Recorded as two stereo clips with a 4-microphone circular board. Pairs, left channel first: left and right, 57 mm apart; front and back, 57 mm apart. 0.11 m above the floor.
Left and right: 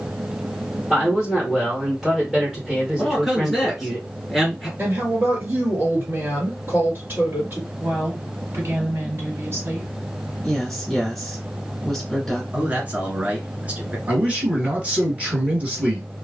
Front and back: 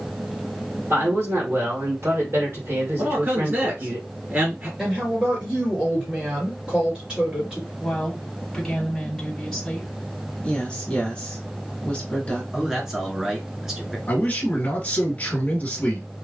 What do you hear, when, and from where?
0.9 s a man speaking: 175° right, 2 m
3.0 s a man speaking: 175° right, 1.6 m
4.8 s a woman speaking: 115° right, 2 m
7.8 s a woman speaking: 85° right, 2 m
10.4 s a woman speaking: 20° left, 1.7 m
12.5 s a man speaking: 110° right, 1.2 m
14.1 s a man speaking: 40° right, 1.8 m